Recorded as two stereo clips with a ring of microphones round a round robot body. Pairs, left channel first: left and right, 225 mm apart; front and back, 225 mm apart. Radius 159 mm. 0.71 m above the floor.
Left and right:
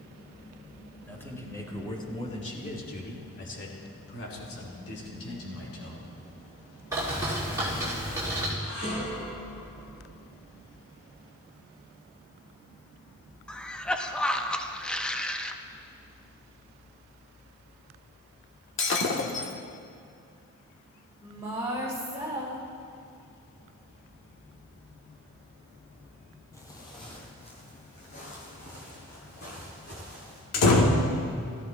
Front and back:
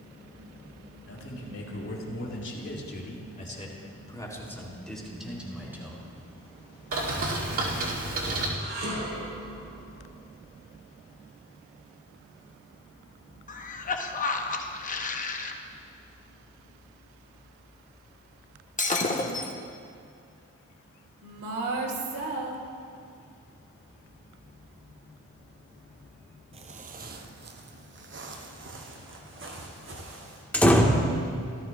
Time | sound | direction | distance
1.1 | a man speaking | 10° left | 3 m
6.9 | a bird | 170° right | 1.9 m
8.6 | dishes clattering | 155° left | 5 m
13.5 | a cough | 5° left | 0.8 m
18.8 | breaking glass | 55° left | 1.3 m
21.2 | a woman speaking | 170° right | 2.5 m
26.5 | footsteps | 155° left | 0.7 m
30.5 | a door slam | 85° left | 1.4 m